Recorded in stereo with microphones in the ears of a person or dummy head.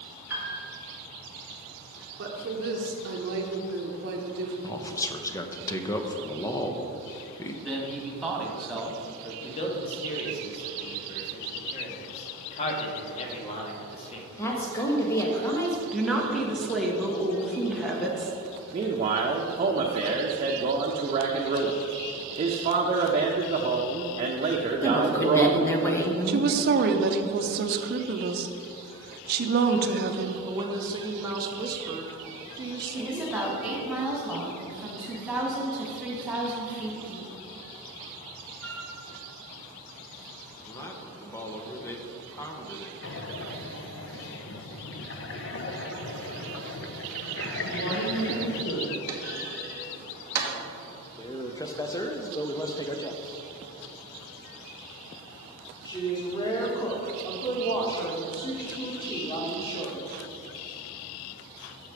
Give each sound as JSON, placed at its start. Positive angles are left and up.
{"t": 0.3, "sound": "a piano", "side_deg": -10, "distance_m": 2.5}
{"t": 2.2, "sound": "a woman speaking", "side_deg": -55, "distance_m": 0.8}
{"t": 4.6, "sound": "a man speaking", "side_deg": 25, "distance_m": 0.7}
{"t": 7.6, "sound": "a man speaking", "side_deg": 0, "distance_m": 1.4}
{"t": 9.4, "sound": "a man speaking", "side_deg": 40, "distance_m": 1.4}
{"t": 14.4, "sound": "a woman speaking", "side_deg": 20, "distance_m": 1.1}
{"t": 15.9, "sound": "a woman speaking", "side_deg": 0, "distance_m": 0.9}
{"t": 18.7, "sound": "a man speaking", "side_deg": -30, "distance_m": 0.6}
{"t": 24.8, "sound": "a woman speaking", "side_deg": 15, "distance_m": 1.1}
{"t": 26.3, "sound": "a woman speaking", "side_deg": -50, "distance_m": 0.5}
{"t": 30.5, "sound": "a woman speaking", "side_deg": -20, "distance_m": 0.6}
{"t": 33.0, "sound": "a woman speaking", "side_deg": -5, "distance_m": 1.3}
{"t": 38.6, "sound": "a flute", "side_deg": 10, "distance_m": 1.2}
{"t": 40.6, "sound": "a man speaking", "side_deg": 15, "distance_m": 0.8}
{"t": 43.0, "sound": "breathing", "side_deg": 60, "distance_m": 0.5}
{"t": 47.6, "sound": "a woman speaking", "side_deg": 65, "distance_m": 1.5}
{"t": 49.1, "sound": "a clunk", "side_deg": -15, "distance_m": 1.1}
{"t": 51.2, "sound": "a man speaking", "side_deg": 15, "distance_m": 0.5}
{"t": 55.9, "sound": "a woman speaking", "side_deg": 20, "distance_m": 1.3}